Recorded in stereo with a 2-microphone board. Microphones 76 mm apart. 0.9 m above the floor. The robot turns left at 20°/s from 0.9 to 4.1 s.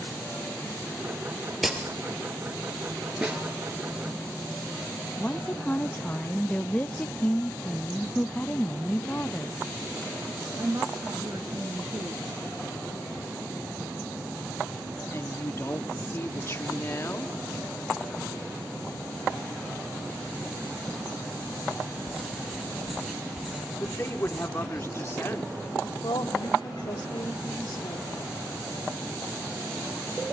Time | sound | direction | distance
1.6 | breaking glass | 5° right (ahead or behind) | 4.5 m
3.2 | a snare drum | 10° right (ahead or behind) | 5 m
5.2 | a woman speaking | 20° left (ahead or behind) | 0.7 m
10.6 | a woman speaking | 40° right (ahead or behind) | 1.6 m
15.1 | a woman speaking | 35° left (ahead or behind) | 1.9 m
22.1 | writing | 5° right (ahead or behind) | 3.5 m
23.8 | a man speaking | 35° left (ahead or behind) | 2.5 m
26.0 | a woman speaking | 60° left (ahead or behind) | 3 m